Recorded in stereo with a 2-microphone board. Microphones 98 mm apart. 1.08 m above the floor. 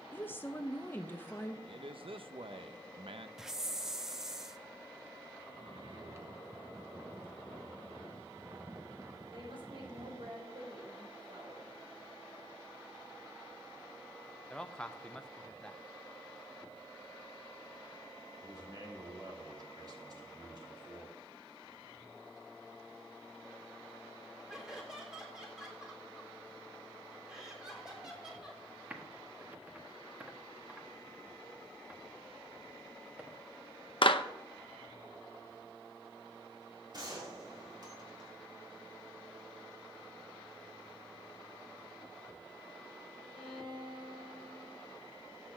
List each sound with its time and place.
0.1 s a woman speaking: 20° left (ahead or behind), 1.0 m
1.6 s a man speaking: 65° right (ahead or behind), 0.7 m
3.4 s a hiss: 5° right (ahead or behind), 0.5 m
5.5 s snoring: 25° right (ahead or behind), 0.8 m
9.3 s a woman speaking: 55° right (ahead or behind), 4.5 m
14.5 s a man speaking: 10° left (ahead or behind), 0.7 m
18.4 s a man speaking: 45° right (ahead or behind), 3.5 m
24.5 s laughter: 5° right (ahead or behind), 3.5 m
28.9 s typing on a keyboard: 15° right (ahead or behind), 1.3 m
34.0 s a clap: 60° left (ahead or behind), 0.7 m
36.9 s a gunshot: 45° right (ahead or behind), 3.5 m
43.3 s a violin: 60° right (ahead or behind), 4.5 m